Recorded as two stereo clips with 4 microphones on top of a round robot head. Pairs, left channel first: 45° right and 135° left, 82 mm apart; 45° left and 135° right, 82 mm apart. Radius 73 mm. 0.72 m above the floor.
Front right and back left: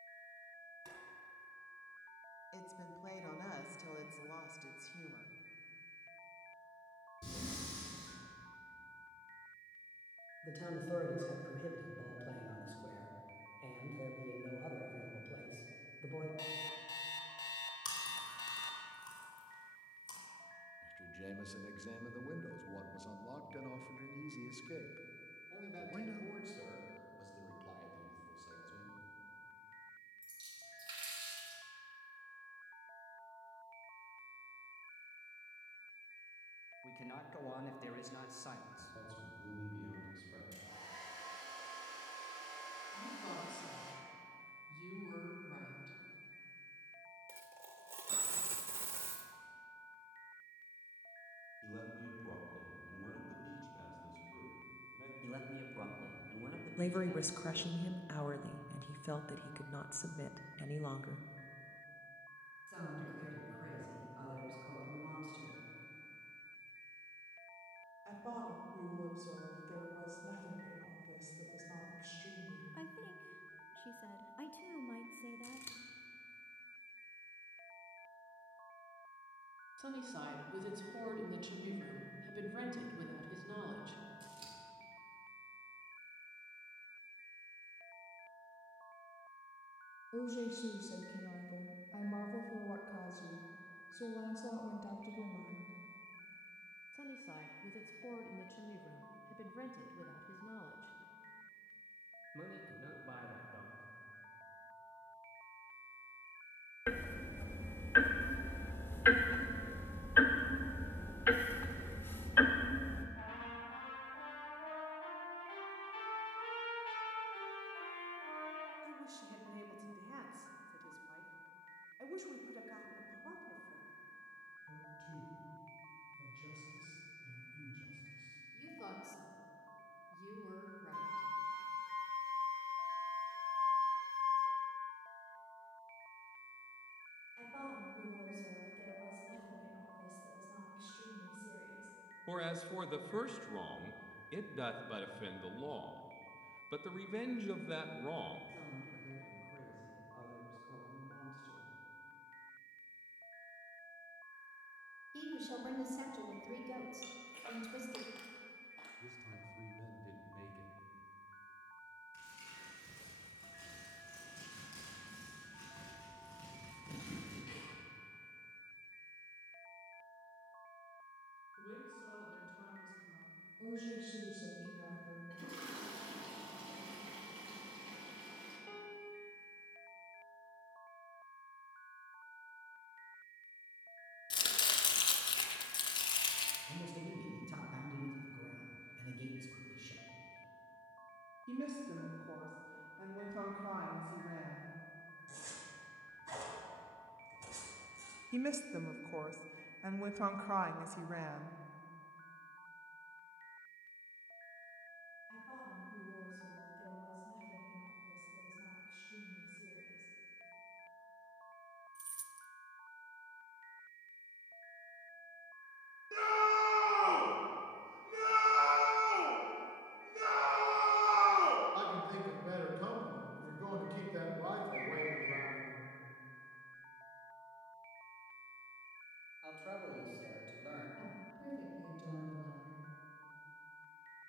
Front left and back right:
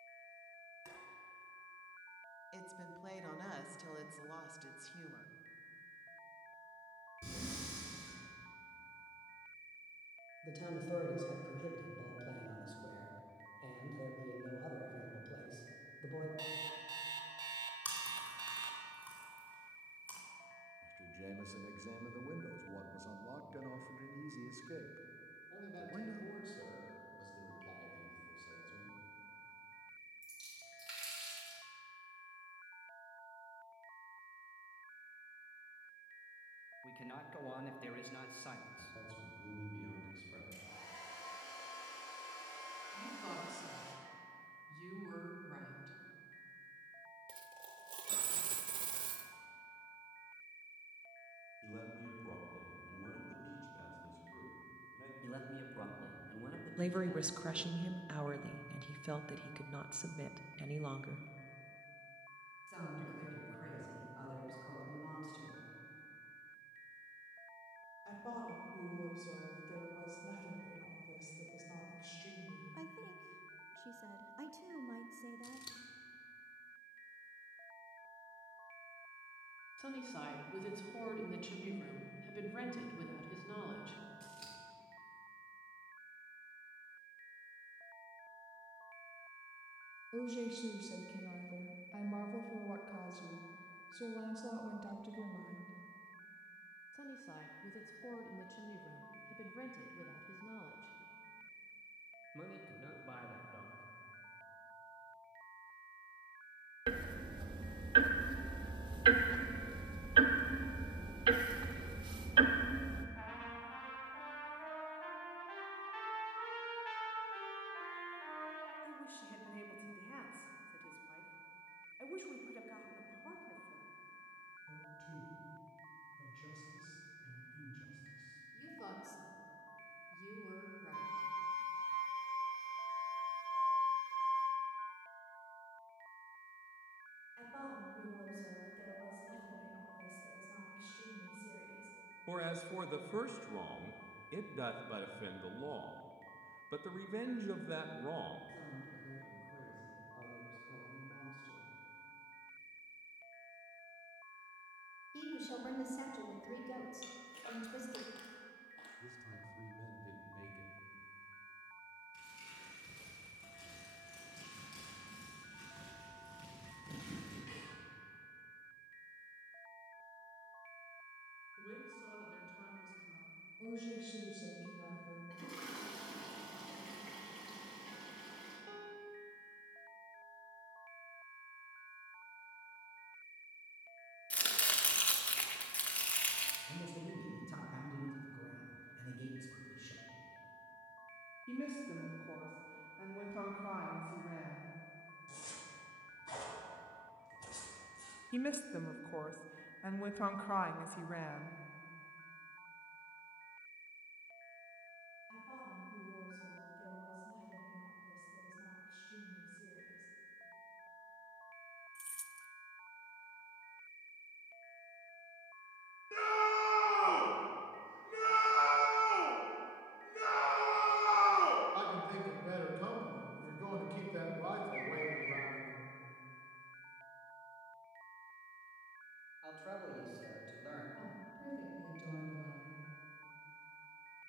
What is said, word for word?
It's been played on us till it's lost its humor. The town authorities have prohibited ball playing on the square, and there being no other available place, the boy... Mister Jameson examined the windows. One was unlocked and offered an easy escape. Only about ten boards, sir, was the reply of the youthful salesman. We cannot go on if there is not silence. That's gloomy beyond expression. I thought so. You were right. He left me abruptly and went up the beach past this group. He left me abruptly and went up the Slavery was crushing him hourly, and he felt that he could not submit any longer. Some declared him crazy, others called him a monster. At bottom, we will observe there was nothing in all this that was not extremely... I think, she said, I too might say that. Sunnyside, with its hoard in the Tribune Room, had been rented without his knowledge. O Jesu, said King Arthur, I marvel for what cause you. Sir Lancelot went out of your mind. Sunnyside, with its hoard in the chimney room, had been rented without his knowledge. Money could not buy that dog. I wish she had been able to dance, said his wife. I wish we could have gotten a partner for her. Part two. Of justice and injustice. You thought so. You were right. At bottom, we will observe there was nothing in all this that was not extremely serious. For as for the first wrong, it doth but offend the law. But the revenge of that wrong... Some declared him crazy, others called him a monster. He who shall bring the satchel with three goats, untwisted. This time three men didn't make it. The wait saw that their time was come. O Jesu, said King Arthur. Almost immediately, he top bounded into the ground, and the gate was quickly shut. He missed them, of course, and went on crying as he ran. He missed them, of course, and went on crying as he ran. At bottom, we will observe there was nothing in all this that was not extremely serious. I'll trouble you, sir, to learn. Oh, perfectly adorable letter.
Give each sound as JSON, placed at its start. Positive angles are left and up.
{"t": 0.8, "sound": "boiling", "azimuth_deg": 170, "distance_m": 3.5}
{"t": 2.5, "sound": "a woman speaking", "azimuth_deg": -45, "distance_m": 0.9}
{"t": 7.2, "sound": "breathing", "azimuth_deg": -15, "distance_m": 5.0}
{"t": 10.4, "sound": "a man speaking", "azimuth_deg": 20, "distance_m": 2.0}
{"t": 16.4, "sound": "an alarm clock", "azimuth_deg": -90, "distance_m": 1.0}
{"t": 17.9, "sound": "chewing", "azimuth_deg": -25, "distance_m": 2.5}
{"t": 20.8, "sound": "a man speaking", "azimuth_deg": -130, "distance_m": 0.9}
{"t": 25.5, "sound": "a man speaking", "azimuth_deg": 50, "distance_m": 2.5}
{"t": 30.2, "sound": "a splash", "azimuth_deg": 140, "distance_m": 3.5}
{"t": 36.8, "sound": "a man speaking", "azimuth_deg": -15, "distance_m": 1.0}
{"t": 38.8, "sound": "a man speaking", "azimuth_deg": 125, "distance_m": 2.5}
{"t": 40.5, "sound": "a hair dryer", "azimuth_deg": 95, "distance_m": 4.0}
{"t": 42.9, "sound": "a woman speaking", "azimuth_deg": -40, "distance_m": 2.5}
{"t": 47.3, "sound": "a dropped coin", "azimuth_deg": -165, "distance_m": 0.5}
{"t": 51.6, "sound": "a man speaking", "azimuth_deg": -5, "distance_m": 2.5}
{"t": 55.2, "sound": "a man speaking", "azimuth_deg": 95, "distance_m": 1.4}
{"t": 56.8, "sound": "a woman speaking", "azimuth_deg": -75, "distance_m": 0.7}
{"t": 62.7, "sound": "a woman speaking", "azimuth_deg": 130, "distance_m": 4.5}
{"t": 68.0, "sound": "a woman speaking", "azimuth_deg": 85, "distance_m": 3.0}
{"t": 72.7, "sound": "a woman speaking", "azimuth_deg": -105, "distance_m": 0.7}
{"t": 75.4, "sound": "scissors", "azimuth_deg": 20, "distance_m": 1.1}
{"t": 79.8, "sound": "a woman speaking", "azimuth_deg": 120, "distance_m": 1.7}
{"t": 84.2, "sound": "scissors", "azimuth_deg": 125, "distance_m": 2.5}
{"t": 90.1, "sound": "a woman speaking", "azimuth_deg": -55, "distance_m": 1.0}
{"t": 96.9, "sound": "a woman speaking", "azimuth_deg": 5, "distance_m": 0.7}
{"t": 102.3, "sound": "a man speaking", "azimuth_deg": 130, "distance_m": 1.1}
{"t": 106.9, "sound": "ticking", "azimuth_deg": -110, "distance_m": 0.6}
{"t": 113.2, "sound": "a trumpet", "azimuth_deg": -40, "distance_m": 3.0}
{"t": 118.8, "sound": "a woman speaking", "azimuth_deg": 105, "distance_m": 1.5}
{"t": 124.7, "sound": "a man speaking", "azimuth_deg": -35, "distance_m": 2.5}
{"t": 128.5, "sound": "a woman speaking", "azimuth_deg": 0, "distance_m": 1.9}
{"t": 130.9, "sound": "a flute", "azimuth_deg": 85, "distance_m": 2.0}
{"t": 137.4, "sound": "a woman speaking", "azimuth_deg": 155, "distance_m": 3.5}
{"t": 142.3, "sound": "a man speaking", "azimuth_deg": -150, "distance_m": 0.7}
{"t": 148.5, "sound": "a woman speaking", "azimuth_deg": 35, "distance_m": 1.8}
{"t": 155.1, "sound": "a woman speaking", "azimuth_deg": 95, "distance_m": 1.9}
{"t": 157.0, "sound": "footsteps", "azimuth_deg": 75, "distance_m": 1.3}
{"t": 159.0, "sound": "a man speaking", "azimuth_deg": 180, "distance_m": 1.4}
{"t": 162.1, "sound": "crumpling", "azimuth_deg": 15, "distance_m": 4.5}
{"t": 167.5, "sound": "a snare drum", "azimuth_deg": -15, "distance_m": 5.0}
{"t": 171.6, "sound": "a woman speaking", "azimuth_deg": -45, "distance_m": 3.0}
{"t": 173.6, "sound": "a woman speaking", "azimuth_deg": 105, "distance_m": 3.5}
{"t": 175.3, "sound": "a toilet flushing", "azimuth_deg": 135, "distance_m": 3.0}
{"t": 178.7, "sound": "a piano", "azimuth_deg": -100, "distance_m": 1.3}
{"t": 184.3, "sound": "chopping", "azimuth_deg": -25, "distance_m": 1.0}
{"t": 186.7, "sound": "a man speaking", "azimuth_deg": 100, "distance_m": 3.0}
{"t": 191.5, "sound": "a woman speaking", "azimuth_deg": 115, "distance_m": 1.2}
{"t": 195.3, "sound": "a zipper", "azimuth_deg": 85, "distance_m": 2.5}
{"t": 198.3, "sound": "a woman speaking", "azimuth_deg": 100, "distance_m": 0.7}
{"t": 205.3, "sound": "a woman speaking", "azimuth_deg": 15, "distance_m": 5.0}
{"t": 211.9, "sound": "keys jangling", "azimuth_deg": 130, "distance_m": 0.6}
{"t": 216.1, "sound": "a scream", "azimuth_deg": 105, "distance_m": 1.4}
{"t": 221.7, "sound": "a man speaking", "azimuth_deg": 170, "distance_m": 2.5}
{"t": 224.7, "sound": "a bird", "azimuth_deg": 125, "distance_m": 4.0}
{"t": 229.4, "sound": "a man speaking", "azimuth_deg": 145, "distance_m": 3.0}
{"t": 231.0, "sound": "a woman speaking", "azimuth_deg": 120, "distance_m": 4.5}